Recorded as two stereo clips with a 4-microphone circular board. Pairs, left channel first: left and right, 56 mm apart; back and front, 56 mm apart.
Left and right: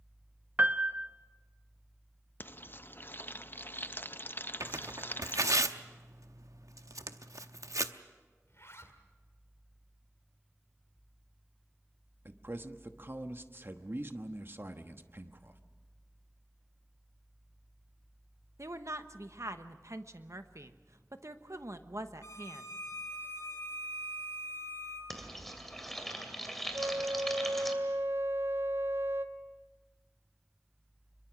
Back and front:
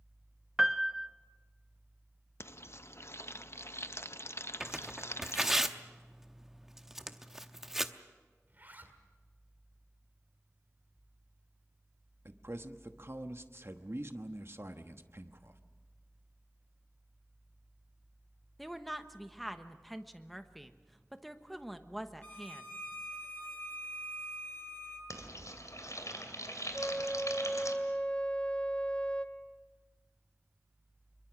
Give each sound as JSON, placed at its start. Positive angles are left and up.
{"t": 0.6, "sound": "a piano", "azimuth_deg": -75, "distance_m": 0.7}
{"t": 2.4, "sound": "frying", "azimuth_deg": 140, "distance_m": 0.5}
{"t": 4.6, "sound": "tearing paper", "azimuth_deg": -85, "distance_m": 0.8}
{"t": 8.5, "sound": "a zipper", "azimuth_deg": 50, "distance_m": 2.0}
{"t": 12.2, "sound": "a man speaking", "azimuth_deg": -40, "distance_m": 1.1}
{"t": 18.6, "sound": "a woman speaking", "azimuth_deg": -95, "distance_m": 1.1}
{"t": 22.2, "sound": "a violin", "azimuth_deg": 125, "distance_m": 5.0}
{"t": 25.1, "sound": "frying", "azimuth_deg": 175, "distance_m": 2.5}
{"t": 26.7, "sound": "a flute", "azimuth_deg": -115, "distance_m": 1.0}